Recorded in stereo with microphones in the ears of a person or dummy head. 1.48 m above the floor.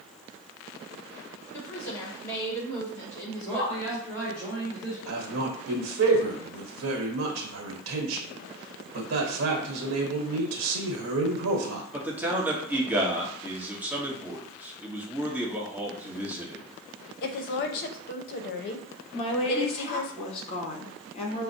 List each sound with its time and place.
1.5 s a woman speaking: 15° left (ahead or behind), 1.7 m
3.5 s a man speaking: 15° left (ahead or behind), 1.5 m
5.1 s a man speaking: 85° right, 1.0 m
11.9 s a man speaking: 5° right (ahead or behind), 1.1 m
17.2 s a woman speaking: 60° left (ahead or behind), 0.6 m
19.1 s a woman speaking: 40° left (ahead or behind), 0.9 m